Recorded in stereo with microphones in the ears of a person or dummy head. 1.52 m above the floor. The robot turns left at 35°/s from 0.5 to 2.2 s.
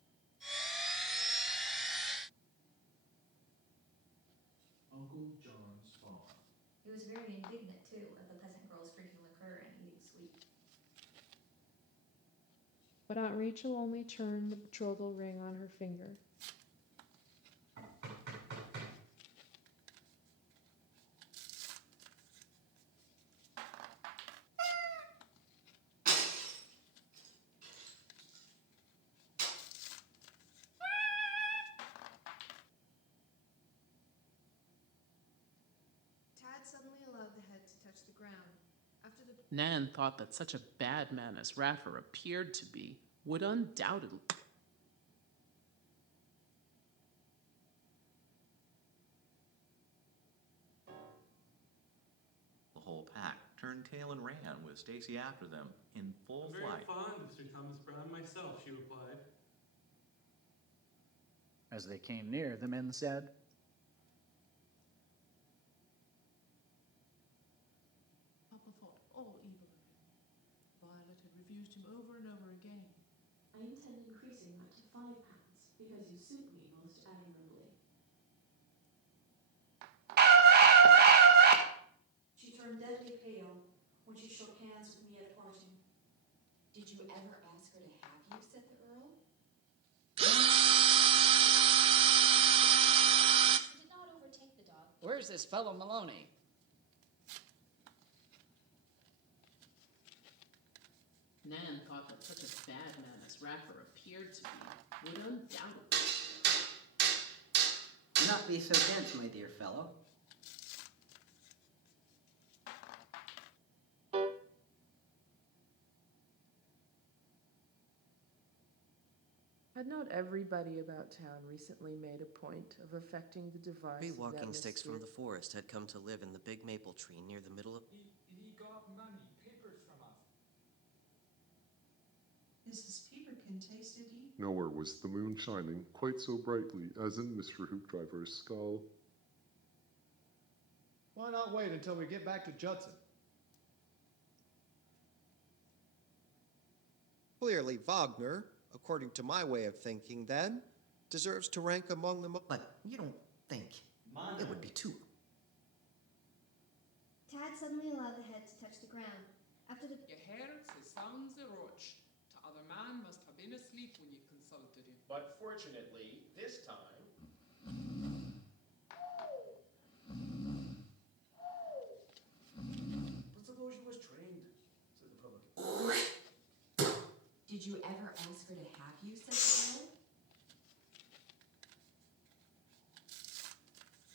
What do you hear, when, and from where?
4.9 s a man speaking: 60° right (ahead or behind), 5 m
6.8 s a woman speaking: 80° right, 7.5 m
13.1 s a woman speaking: 35° left (ahead or behind), 0.7 m
17.8 s knocking: 50° right (ahead or behind), 8 m
24.6 s a cat meowing: 65° right (ahead or behind), 1.8 m
26.1 s breaking glass: 50° right (ahead or behind), 8.5 m
30.8 s singing: centre (ahead or behind), 2.5 m
36.4 s a woman speaking: 60° left (ahead or behind), 2.5 m
39.5 s a woman speaking: 50° right (ahead or behind), 0.6 m
44.3 s chopping: 90° right, 0.6 m
50.9 s a piano: 60° right (ahead or behind), 5 m
52.8 s a man speaking: 80° right, 1.6 m
56.4 s a man speaking: 85° left, 4.5 m
61.7 s a man speaking: 10° right (ahead or behind), 0.5 m
68.5 s a woman speaking: 90° left, 2.5 m
73.5 s a woman speaking: 85° right, 4 m
80.2 s a scream: 45° right (ahead or behind), 2.5 m
82.4 s a woman speaking: 35° right (ahead or behind), 7.5 m
86.7 s a woman speaking: 60° right (ahead or behind), 7.5 m
90.2 s a drill: 35° right (ahead or behind), 1.2 m
93.7 s a woman speaking: 35° right (ahead or behind), 6.5 m
95.0 s a man speaking: 30° right (ahead or behind), 1.5 m
101.4 s a woman speaking: 70° left (ahead or behind), 3 m
105.9 s hammering: 65° right (ahead or behind), 3 m
108.2 s a man speaking: 75° right (ahead or behind), 2.5 m
114.1 s a piano: 35° right (ahead or behind), 1.1 m
119.8 s a woman speaking: 45° right (ahead or behind), 1.2 m
124.0 s a man speaking: 80° right, 0.7 m
127.9 s a man speaking: 45° right (ahead or behind), 6.5 m
132.7 s a woman speaking: 75° right (ahead or behind), 8 m
134.4 s a man speaking: 15° right (ahead or behind), 0.8 m
141.2 s a man speaking: 55° right (ahead or behind), 1.1 m
147.4 s a man speaking: 45° right (ahead or behind), 0.6 m
152.5 s a man speaking: 80° right, 1.0 m
154.0 s a man speaking: 35° right (ahead or behind), 8 m
157.3 s a woman speaking: 40° left (ahead or behind), 2.5 m
160.1 s a woman speaking: 55° left (ahead or behind), 3 m
165.1 s a man speaking: 30° right (ahead or behind), 8 m
167.2 s snoring: 30° left (ahead or behind), 2.5 m
173.3 s a man speaking: 60° right (ahead or behind), 5.5 m
175.6 s throat clearing: 75° right (ahead or behind), 4.5 m
177.5 s a woman speaking: 85° right, 8.5 m
179.3 s breathing: 40° left (ahead or behind), 2.5 m